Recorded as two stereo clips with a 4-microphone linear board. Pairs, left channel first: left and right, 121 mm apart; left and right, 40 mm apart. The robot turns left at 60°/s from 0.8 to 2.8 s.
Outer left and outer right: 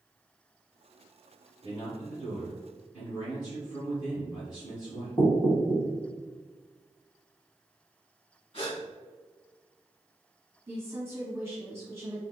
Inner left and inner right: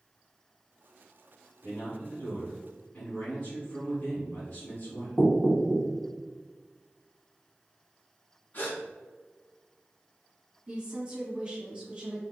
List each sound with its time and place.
1.6 s a man speaking: 130° left, 2.0 m; by 5.1 s 60° left, 2.0 m
5.2 s knocking: 50° left (ahead or behind), 1.3 m
8.5 s a gasp: 45° left (ahead or behind), 1.8 m
10.7 s a woman speaking: 20° right (ahead or behind), 1.3 m